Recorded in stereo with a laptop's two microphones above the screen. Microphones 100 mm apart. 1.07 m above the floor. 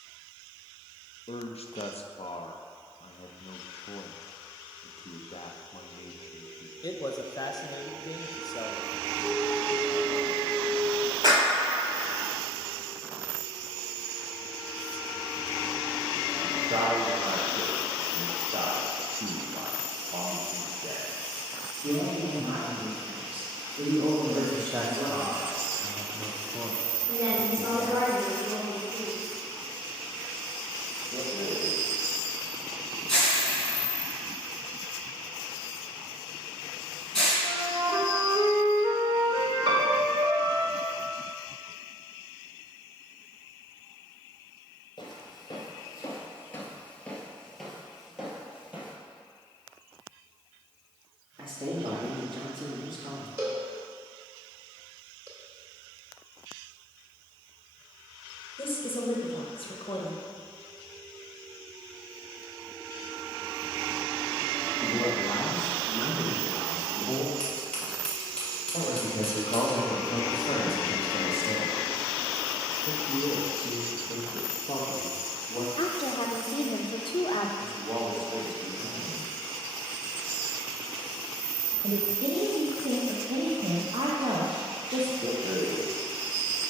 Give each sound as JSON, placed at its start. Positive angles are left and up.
{"t": 1.3, "sound": "a man speaking", "side_deg": 85, "distance_m": 0.5}
{"t": 6.8, "sound": "a man speaking", "side_deg": 40, "distance_m": 0.5}
{"t": 9.2, "sound": "a flute", "side_deg": 15, "distance_m": 0.6}
{"t": 11.2, "sound": "a clap", "side_deg": -40, "distance_m": 2.0}
{"t": 16.4, "sound": "a man speaking", "side_deg": -60, "distance_m": 0.8}
{"t": 21.8, "sound": "a man speaking", "side_deg": -80, "distance_m": 2.5}
{"t": 24.3, "sound": "a man speaking", "side_deg": -20, "distance_m": 0.6}
{"t": 27.1, "sound": "a woman speaking", "side_deg": -25, "distance_m": 2.0}
{"t": 31.1, "sound": "a rattle", "side_deg": 5, "distance_m": 2.5}
{"t": 37.4, "sound": "a flute", "side_deg": -45, "distance_m": 1.1}
{"t": 39.7, "sound": "a piano", "side_deg": -50, "distance_m": 1.0}
{"t": 45.0, "sound": "footsteps", "side_deg": 45, "distance_m": 1.5}
{"t": 51.4, "sound": "a man speaking", "side_deg": -55, "distance_m": 2.0}
{"t": 53.4, "sound": "a cowbell", "side_deg": -25, "distance_m": 1.8}
{"t": 58.6, "sound": "a woman speaking", "side_deg": 60, "distance_m": 1.2}
{"t": 64.8, "sound": "a man speaking", "side_deg": 25, "distance_m": 1.2}
{"t": 67.4, "sound": "scissors", "side_deg": 10, "distance_m": 1.7}
{"t": 68.7, "sound": "a man speaking", "side_deg": 80, "distance_m": 1.3}
{"t": 72.8, "sound": "a man speaking", "side_deg": 50, "distance_m": 0.9}
{"t": 75.8, "sound": "a woman speaking", "side_deg": 55, "distance_m": 0.8}
{"t": 77.6, "sound": "a man speaking", "side_deg": -60, "distance_m": 1.3}
{"t": 81.8, "sound": "a woman speaking", "side_deg": -50, "distance_m": 0.7}
{"t": 85.2, "sound": "a rattle", "side_deg": -45, "distance_m": 0.9}